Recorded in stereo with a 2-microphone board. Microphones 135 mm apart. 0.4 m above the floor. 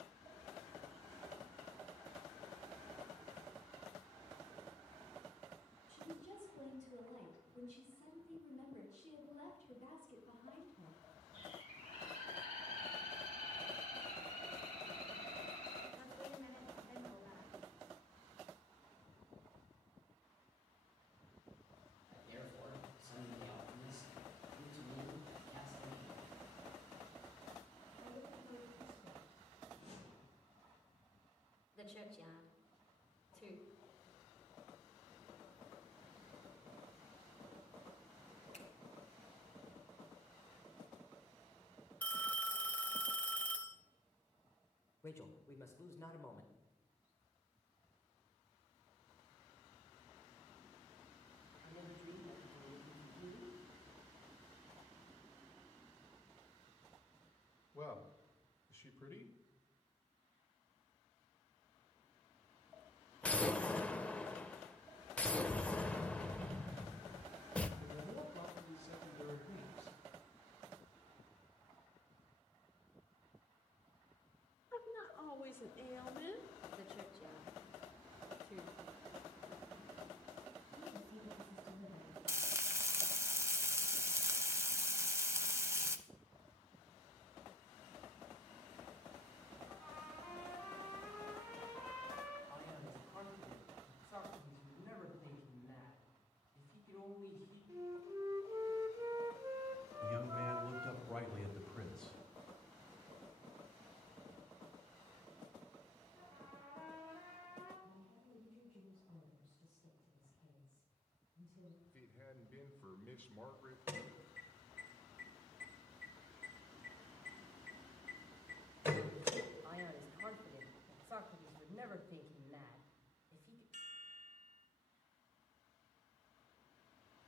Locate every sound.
5.9 s a woman speaking: 75° left (ahead or behind), 4.5 m
11.3 s a bird: 60° left (ahead or behind), 5.5 m
16.0 s a woman speaking: 10° left (ahead or behind), 3 m
22.1 s a man speaking: 30° left (ahead or behind), 4.5 m
28.0 s a woman speaking: 45° left (ahead or behind), 3 m
29.7 s a whoosh: 60° left (ahead or behind), 5 m
31.8 s a woman speaking: 10° left (ahead or behind), 2 m
38.5 s a finger snap: 60° left (ahead or behind), 1.3 m
42.0 s a phone ringing: 10° left (ahead or behind), 1.0 m
45.0 s a man speaking: 20° left (ahead or behind), 1.3 m
51.6 s a woman speaking: 40° left (ahead or behind), 2 m
57.7 s a man speaking: 20° left (ahead or behind), 1.3 m
63.2 s an explosion: 10° left (ahead or behind), 0.5 m
67.8 s a man speaking: 60° left (ahead or behind), 3 m
74.7 s a woman speaking: 15° left (ahead or behind), 0.9 m
76.8 s a woman speaking: 5° right (ahead or behind), 0.8 m
80.8 s a woman speaking: 70° left (ahead or behind), 3.5 m
82.3 s frying: 20° right (ahead or behind), 0.6 m
89.7 s a trumpet: 15° left (ahead or behind), 4 m
92.5 s a man speaking: 20° left (ahead or behind), 3.5 m
97.7 s a flute: 25° right (ahead or behind), 0.9 m
100.0 s a man speaking: 5° left (ahead or behind), 1.6 m
106.2 s a trumpet: 30° left (ahead or behind), 5 m
107.8 s a woman speaking: 55° left (ahead or behind), 4.5 m
111.8 s a man speaking: 15° left (ahead or behind), 0.9 m
113.9 s an alarm: 20° right (ahead or behind), 1.4 m
119.6 s a man speaking: 20° right (ahead or behind), 1.4 m
123.7 s a chime: 75° right (ahead or behind), 0.7 m